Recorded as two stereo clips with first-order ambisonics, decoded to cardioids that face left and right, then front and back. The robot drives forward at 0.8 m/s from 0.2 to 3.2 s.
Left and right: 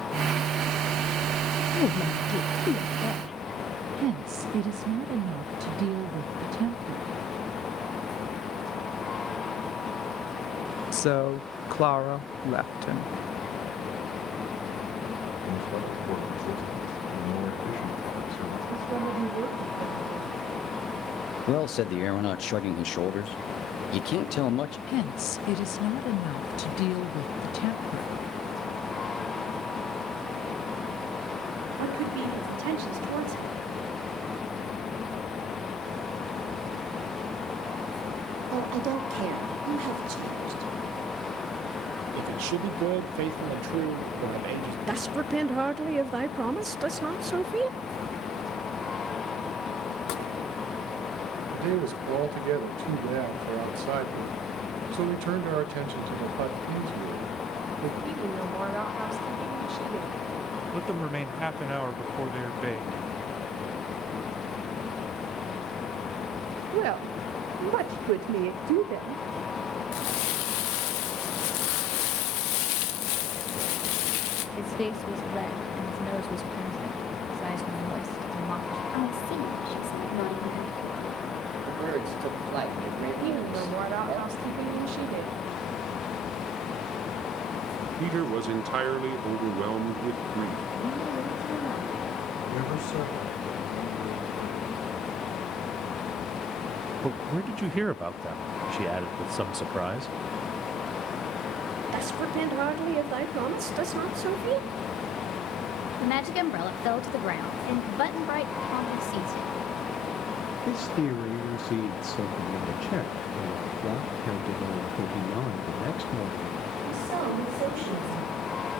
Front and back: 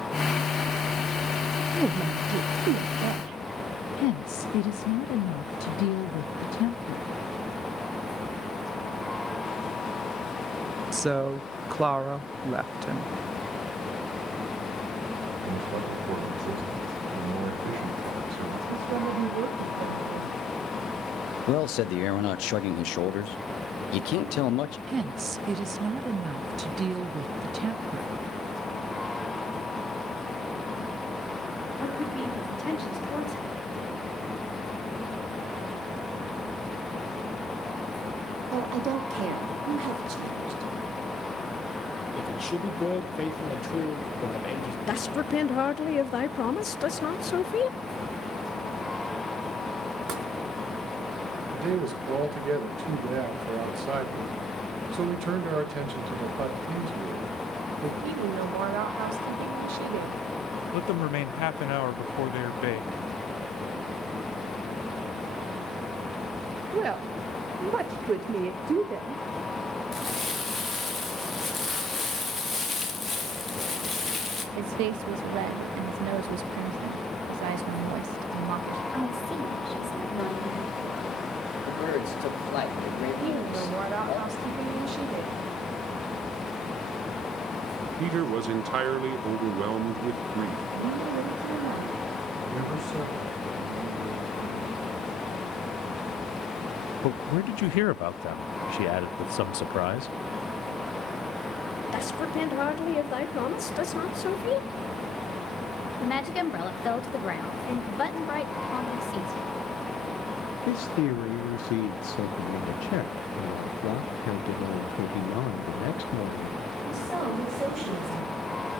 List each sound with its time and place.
1.7 s a woman speaking: 75° left, 0.5 m; by 3.4 s 165° left, 1.2 m
4.0 s a woman speaking: 35° right, 0.7 m
10.9 s a woman speaking: 100° left, 0.6 m
15.4 s a man speaking: 135° left, 8 m
18.7 s a woman speaking: 150° right, 3.5 m
21.5 s a man speaking: 40° left, 0.8 m
24.9 s a woman speaking: 110° left, 0.5 m
31.8 s a woman speaking: 80° right, 3.5 m
38.5 s a woman speaking: 130° right, 3 m
42.1 s a man speaking: 75° right, 1.8 m
44.9 s a woman speaking: 25° right, 0.5 m
50.1 s tapping: 125° left, 5 m
51.5 s a man speaking: 115° right, 3 m
58.0 s a woman speaking: 170° right, 2.5 m
60.7 s a man speaking: straight ahead, 0.6 m
66.7 s a woman speaking: 105° right, 1.1 m
69.9 s crumpling: 80° left, 3 m
74.5 s a woman speaking: 170° left, 1.7 m
78.9 s a woman speaking: 85° left, 5 m
81.7 s a man speaking: 45° right, 4 m
83.2 s a woman speaking: 110° right, 3 m
88.0 s a man speaking: 135° right, 1.2 m
90.7 s a woman speaking: 160° left, 4.5 m
92.4 s a man speaking: 100° left, 8 m
97.0 s a man speaking: 10° right, 0.6 m
101.9 s a woman speaking: 55° right, 1.6 m
106.0 s a woman speaking: 65° left, 1.8 m
110.7 s a man speaking: 25° left, 1.3 m
116.8 s a woman speaking: 95° right, 9.5 m